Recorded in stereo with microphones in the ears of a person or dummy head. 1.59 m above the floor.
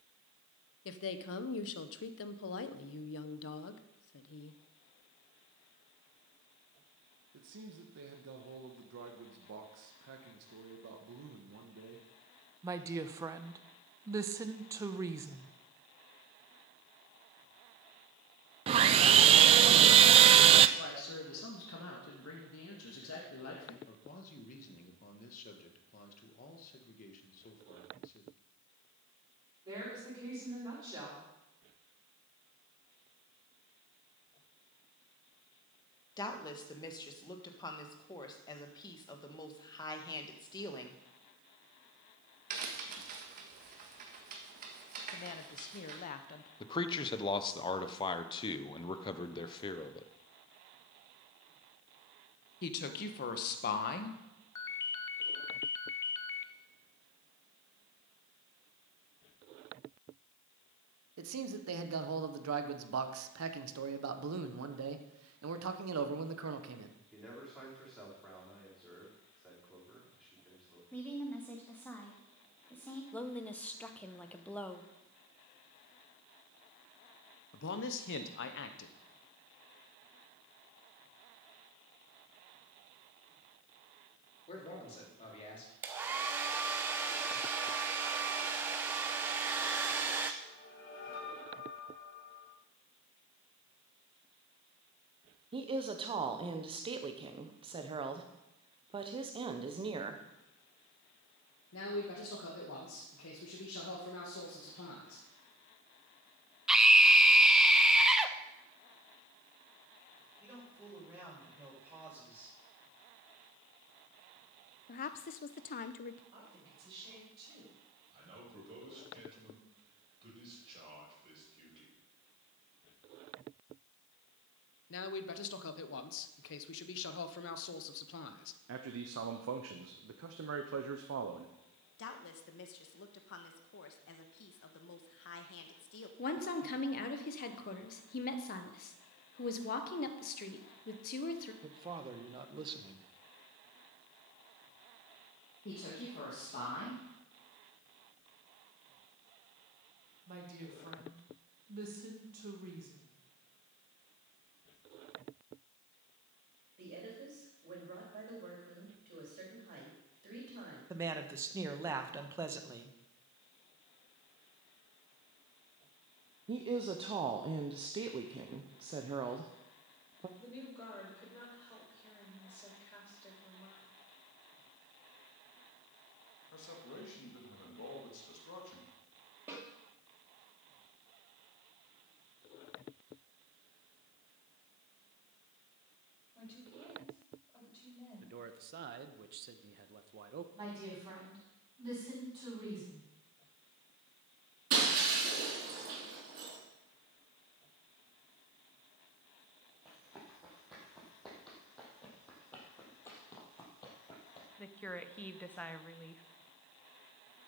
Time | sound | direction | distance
0.8 | a woman speaking | 75° left (ahead or behind) | 0.8 m
7.3 | a man speaking | 70° right (ahead or behind) | 1.2 m
12.6 | a woman speaking | 20° right (ahead or behind) | 0.8 m
18.7 | sawing | 35° right (ahead or behind) | 0.5 m
20.8 | a man speaking | 80° left | 1.9 m
23.8 | a man speaking | 45° left (ahead or behind) | 1.7 m
29.6 | a woman speaking | 25° right (ahead or behind) | 5 m
36.2 | a woman speaking | 20° left (ahead or behind) | 1.5 m
42.5 | a crack | 45° right (ahead or behind) | 1.5 m
45.1 | a man speaking | 45° left (ahead or behind) | 0.7 m
46.6 | a man speaking | 25° left (ahead or behind) | 0.8 m
52.6 | a woman speaking | 55° left (ahead or behind) | 1.2 m
54.5 | a ringtone | 15° left (ahead or behind) | 0.6 m
61.2 | a man speaking | 85° right | 1.2 m
67.1 | a man speaking | centre (ahead or behind) | 4.5 m
70.9 | a woman speaking | 10° left (ahead or behind) | 2 m
73.1 | a woman speaking | 10° left (ahead or behind) | 0.8 m
77.5 | a man speaking | 60° left (ahead or behind) | 1.0 m
84.5 | a man speaking | 35° left (ahead or behind) | 4 m
85.8 | a hair dryer | 10° right (ahead or behind) | 0.6 m
90.4 | a whoosh | 60° left (ahead or behind) | 4 m
95.5 | a woman speaking | 30° right (ahead or behind) | 1.1 m
101.7 | a man speaking | 75° left (ahead or behind) | 2 m
106.7 | a scream | 5° right (ahead or behind) | 1.0 m
110.4 | a man speaking | 15° right (ahead or behind) | 6.5 m
114.9 | a woman speaking | 35° left (ahead or behind) | 0.5 m
116.3 | a woman speaking | 30° right (ahead or behind) | 6 m
118.1 | a man speaking | 30° right (ahead or behind) | 6.5 m
124.9 | a man speaking | 70° left (ahead or behind) | 0.9 m
128.7 | a man speaking | 75° right (ahead or behind) | 0.9 m
132.0 | a woman speaking | 65° left (ahead or behind) | 1.2 m
136.2 | a woman speaking | 50° left (ahead or behind) | 1.2 m
141.6 | a man speaking | 25° right (ahead or behind) | 1.1 m
145.7 | a woman speaking | 50° left (ahead or behind) | 2.5 m
150.3 | a woman speaking | 50° right (ahead or behind) | 2 m
156.8 | a woman speaking | 50° right (ahead or behind) | 4 m
160.9 | a man speaking | 20° right (ahead or behind) | 1.1 m
166.5 | a woman speaking | 30° right (ahead or behind) | 0.7 m
170.4 | a woman speaking | 10° left (ahead or behind) | 6.5 m
176.5 | a man speaking | 70° left (ahead or behind) | 2 m
179.5 | a snare drum | 15° right (ahead or behind) | 2.5 m
186.3 | a woman speaking | 10° left (ahead or behind) | 7.5 m
188.2 | a man speaking | 55° right (ahead or behind) | 1.1 m
190.6 | a woman speaking | 30° right (ahead or behind) | 5 m
194.7 | breaking glass | 50° right (ahead or behind) | 4.5 m
199.8 | running footsteps | 5° right (ahead or behind) | 5 m
204.6 | a woman speaking | 10° left (ahead or behind) | 0.7 m